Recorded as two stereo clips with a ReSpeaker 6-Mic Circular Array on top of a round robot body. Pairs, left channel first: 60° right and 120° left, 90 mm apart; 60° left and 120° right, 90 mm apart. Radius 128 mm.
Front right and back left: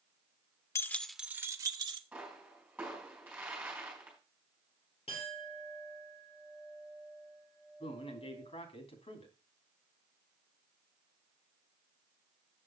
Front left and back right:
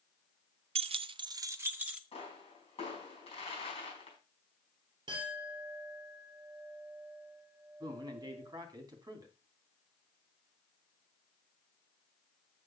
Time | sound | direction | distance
0.8 | keys jangling | 120° right | 0.5 m
2.1 | a pop | 40° left | 3.5 m
5.1 | a clink | 75° right | 3 m
7.8 | a man speaking | 70° right | 2.5 m